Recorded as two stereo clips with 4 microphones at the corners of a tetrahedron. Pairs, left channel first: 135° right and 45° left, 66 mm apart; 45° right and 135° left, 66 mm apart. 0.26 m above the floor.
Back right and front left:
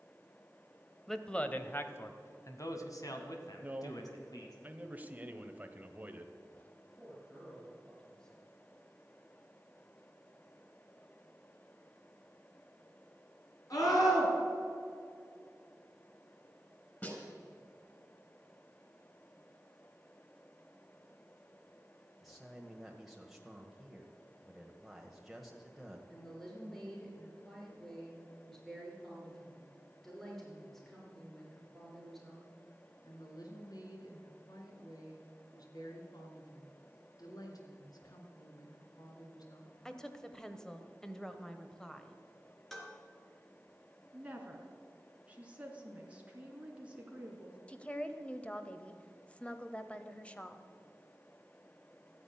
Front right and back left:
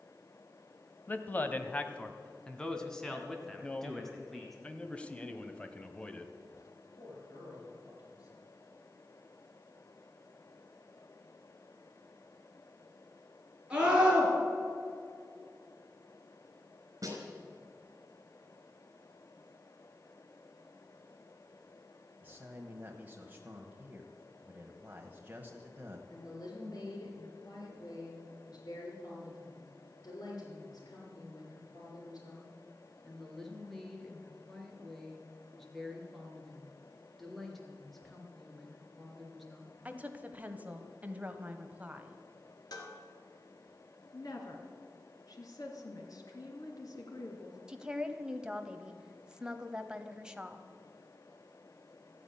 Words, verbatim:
Let Blood and Hagthorpe, and those who sailed with them, no, do as they please. I never see anyone if I can avoid it. Sign may not be so strong here, but it applies just as it does. And the little maid in her quiet way was very fond of him, delighting in his company when her father was not. And the little maid in her quiet way was very fond of him, delighting in his company when her father was not. I took the pencil and wrote my reply. Never. She said some extremely disagreeable. She carried her new doll baby, smuggled up under her shawl.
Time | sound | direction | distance
1.1 | a man speaking | 55° right | 1.0 m
3.6 | a man speaking | 10° left | 1.2 m
7.0 | a man speaking | 55° right | 7 m
13.7 | a scream | 150° right | 5.5 m
17.0 | a snare drum | 165° left | 4.5 m
22.2 | a man speaking | 130° left | 1.3 m
26.1 | a woman speaking | 50° right | 6 m
33.0 | a woman speaking | 130° right | 3 m
39.9 | a woman speaking | 160° left | 1.2 m
42.7 | dishes clattering | 50° right | 3 m
44.1 | a woman speaking | 25° right | 3 m
47.7 | a woman speaking | 170° right | 1.0 m